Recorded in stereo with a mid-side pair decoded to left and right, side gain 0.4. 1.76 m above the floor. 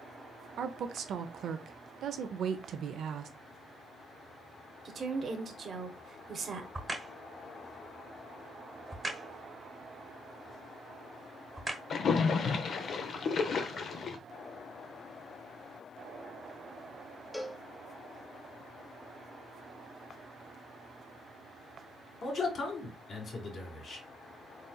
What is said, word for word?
Our bookstall clerk doesn't wait to be asked. She turned in to Joe, who sat. Hold your tongue, answered the dervish.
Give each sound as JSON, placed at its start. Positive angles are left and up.
{"t": 0.6, "sound": "a woman speaking", "azimuth_deg": -70, "distance_m": 0.6}
{"t": 4.8, "sound": "a woman speaking", "azimuth_deg": -45, "distance_m": 1.1}
{"t": 6.8, "sound": "a crack", "azimuth_deg": -20, "distance_m": 1.1}
{"t": 11.9, "sound": "a splash", "azimuth_deg": 60, "distance_m": 0.7}
{"t": 17.3, "sound": "a cowbell", "azimuth_deg": 5, "distance_m": 0.7}
{"t": 22.2, "sound": "a man speaking", "azimuth_deg": 55, "distance_m": 2.0}